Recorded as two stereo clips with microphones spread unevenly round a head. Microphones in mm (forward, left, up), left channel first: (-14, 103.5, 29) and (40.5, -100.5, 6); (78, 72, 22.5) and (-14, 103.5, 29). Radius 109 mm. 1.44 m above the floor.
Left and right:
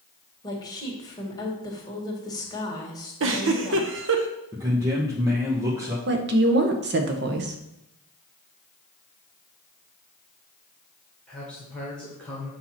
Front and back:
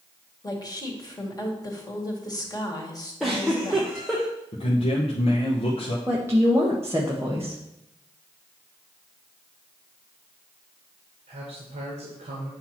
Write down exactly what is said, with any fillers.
Like sheep from out the fold of the sky, stars light. The condemned man looks up. "What do you want?" said the voice. Perhaps the pirates have come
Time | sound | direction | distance
0.4 | a woman speaking | 30° left | 2.0 m
3.2 | a giggle | 110° right | 0.8 m
4.5 | a man speaking | straight ahead | 1.1 m
6.1 | a woman speaking | 120° right | 1.0 m
11.3 | a man speaking | 170° right | 1.4 m